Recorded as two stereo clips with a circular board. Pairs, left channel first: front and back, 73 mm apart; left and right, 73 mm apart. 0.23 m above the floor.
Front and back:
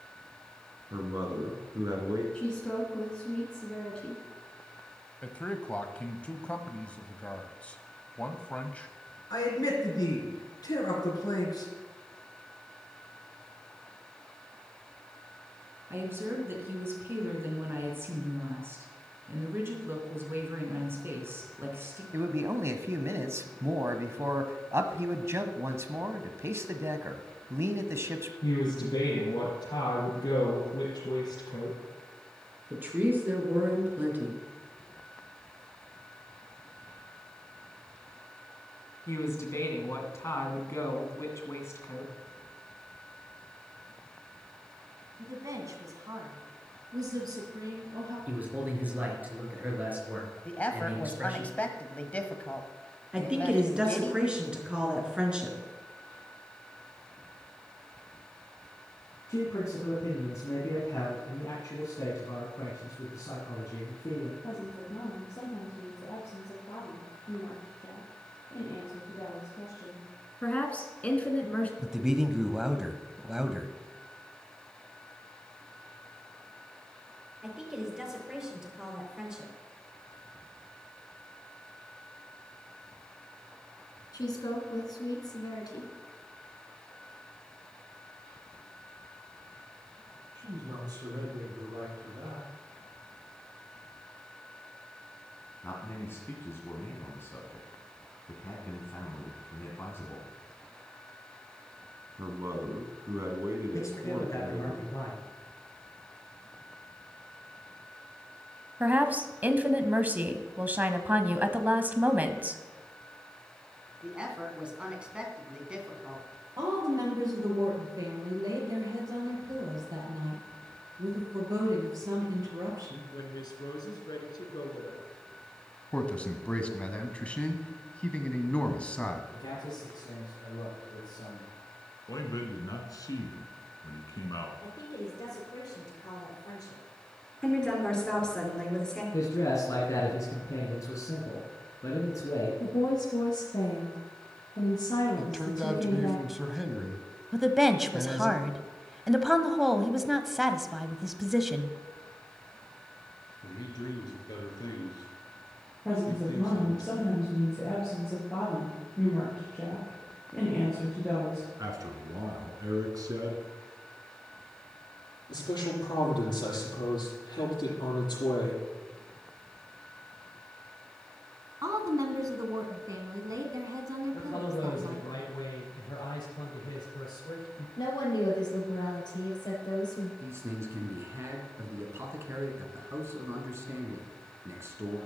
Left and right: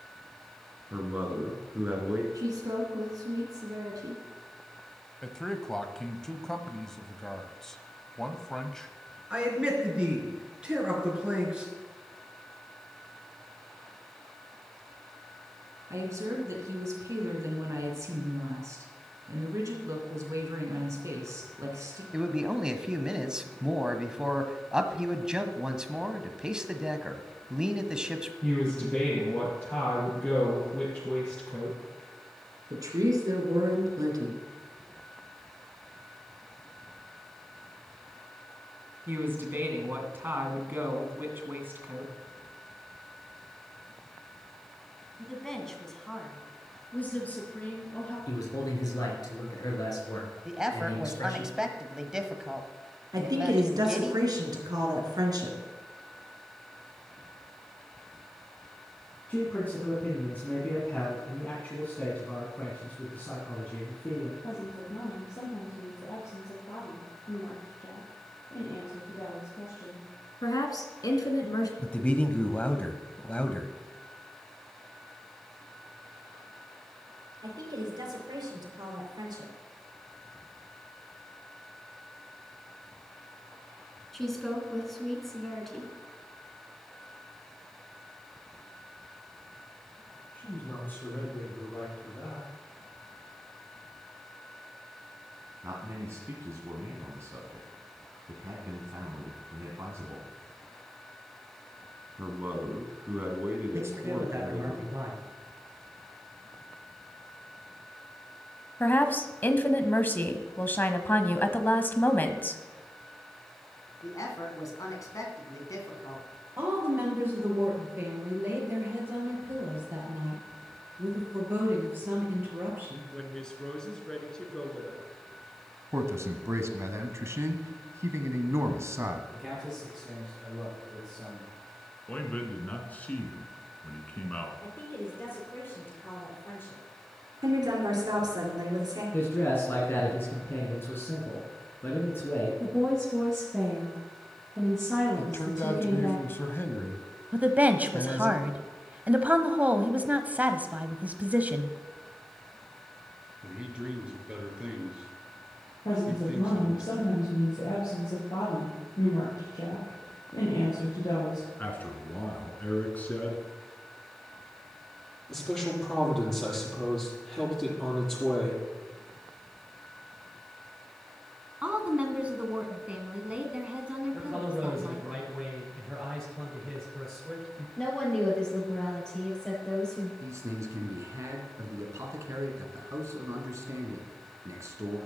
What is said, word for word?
Her mother, who had waited. She spoke with sweet severity. At three o'clock came two companies of the guards, one French. I admit the deed. Tear up the planks. I observed that he was paler than when I had seen him last, and the rigid look was wavering on his face, like steel. It would be only a few minutes more before up he would jump once more to pace the deck or lean at the ship's... He was debating what tie would go with which waistcoat. The trees there were in plenty. He was debating what tie would go with which waistcoat. The bench was hard. Wisdom supreme, oh how... He was holding his light to look at her last work. The effort was unexpectedly difficult. I it think it is desecration giddy. to call that friendship. Two principal opinions may be upheld in the actual state of our acquaintance with the psychology of the feeling. Presence of mind sometimes means the absence of body, remarked Jack, in answer to Darrell's question. Perhaps infinite mercy. But the beating grew louder, louder. I think it is desecration to call that friendship. She spoke with sweet severity. She's not surrendering her right to that. Not many speeches were made on the subject. It had been found inadvisable. Her mother, who had waited... Let's forget about that remarkable line. Perhaps infinite mercy will shine upon you at the last moment. The effort was unexpectedly difficult. All the members of the Wharton family laid their heads on their pillows that night, with a foreboding of some interruption. When Miss Rose is ready to go with her. Porthos embraced Madame Truchen, heaving an enormous sigh. The Countess exchanged a look with some... Oinved did not see him when he came out. I think it is desecration to call it friendship. Henry Dunbar stopped suddenly with a second. His dress, like that of his companions, was simple, but in its way. The boy's voice failed, and in silence he turned out to be from Sir Henry. Well, the bench was hard, and upon the whole he was not satisfied with his position. And he dreams of better things. Presence of mind sometimes means the absence of body, remarked Jack, in answer to Darrell's. After a while, Eric said, a special providence, I suppose, helped it on its way. All the members of the Wharton family laid their heads on their pillows. Her color rose in a bright wave, and her eyes clung to his for a swift... No one knew of his liberality except those who... These things can be had of the apothecary at the House of Understanding, next door.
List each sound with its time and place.
0.9 s a man speaking: 155° right, 3 m
2.3 s a woman speaking: 75° right, 2.5 m
5.2 s a man speaking: 15° left, 0.9 m
9.3 s a man speaking: 15° right, 4 m
15.9 s a woman speaking: 125° right, 3.5 m
22.1 s a man speaking: 165° right, 1.2 m
28.4 s a man speaking: 15° left, 5.5 m
32.7 s a woman speaking: 115° right, 3.5 m
39.1 s a man speaking: 40° right, 2.5 m
45.2 s a woman speaking: 170° left, 2.5 m
46.9 s a woman speaking: 155° left, 3.5 m
48.3 s a man speaking: 115° left, 4.5 m
50.5 s a woman speaking: 25° right, 1.3 m
53.1 s a woman speaking: 105° right, 3.5 m
59.3 s a man speaking: 30° left, 2.5 m
64.4 s a woman speaking: 50° left, 4 m
70.4 s a woman speaking: 70° left, 2 m
71.8 s a man speaking: 115° left, 0.9 m
77.4 s a woman speaking: 100° right, 5.5 m
84.1 s a woman speaking: 5° left, 3 m
90.3 s a man speaking: 155° left, 7 m
95.6 s a man speaking: 50° right, 1.9 m
102.2 s a man speaking: 145° right, 1.7 m
103.7 s a man speaking: 40° right, 3.5 m
108.8 s a woman speaking: 130° left, 1.1 m
114.0 s a woman speaking: 110° left, 2.5 m
116.6 s a woman speaking: 150° right, 5 m
123.1 s a woman speaking: 10° left, 3 m
125.9 s a man speaking: 65° right, 1.6 m
129.3 s a man speaking: 5° right, 5 m
132.1 s a man speaking: 25° left, 2 m
134.6 s a woman speaking: 30° left, 6.5 m
137.4 s a woman speaking: 80° right, 4.5 m
139.1 s a man speaking: 35° left, 2.5 m
142.6 s a woman speaking: straight ahead, 3.5 m
145.2 s a man speaking: 95° left, 1.4 m
147.3 s a woman speaking: 100° right, 1.0 m
153.4 s a man speaking: 15° right, 4 m
155.8 s a woman speaking: 85° left, 5 m
161.6 s a man speaking: 155° left, 2 m
165.3 s a man speaking: 10° left, 7 m
171.6 s a woman speaking: 160° right, 2 m
174.1 s a man speaking: straight ahead, 4.5 m
177.8 s a woman speaking: 10° left, 6 m
180.2 s a man speaking: 130° right, 2.5 m